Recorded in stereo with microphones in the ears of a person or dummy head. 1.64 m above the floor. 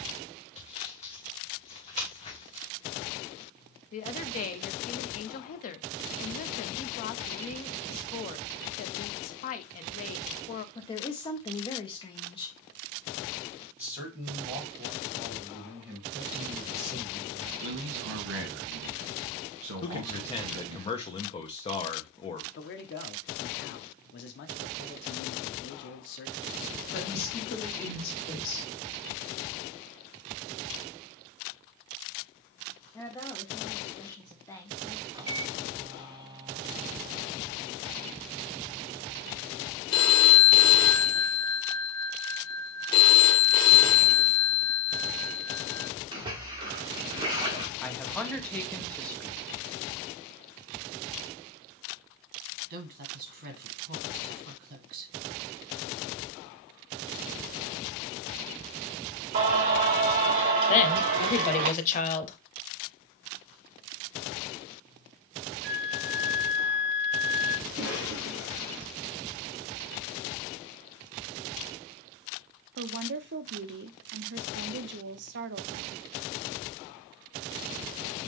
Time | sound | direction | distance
0.6 | sawing | 40° left (ahead or behind) | 1.2 m
3.9 | a woman speaking | 45° left (ahead or behind) | 0.6 m
10.8 | a woman speaking | 30° left (ahead or behind) | 1.0 m
13.8 | a man speaking | 15° right (ahead or behind) | 2 m
17.6 | a man speaking | 75° right (ahead or behind) | 1.8 m
19.8 | a man speaking | 30° left (ahead or behind) | 1.0 m
22.6 | a man speaking | 60° left (ahead or behind) | 0.8 m
26.9 | a woman speaking | 65° left (ahead or behind) | 2.5 m
32.9 | a woman speaking | 15° left (ahead or behind) | 1.1 m
35.1 | a microwave | 20° right (ahead or behind) | 0.7 m
39.9 | a phone ringing | 25° left (ahead or behind) | 0.9 m
46.1 | a splash | 20° right (ahead or behind) | 1.2 m
47.8 | a man speaking | 10° left (ahead or behind) | 0.9 m
52.7 | a woman speaking | 55° right (ahead or behind) | 1.0 m
59.3 | singing | 50° right (ahead or behind) | 3 m
60.7 | a woman speaking | 40° left (ahead or behind) | 0.7 m
65.6 | a flute | 5° left (ahead or behind) | 0.9 m
67.7 | a cough | 70° right (ahead or behind) | 2.5 m
72.8 | a woman speaking | 60° right (ahead or behind) | 0.5 m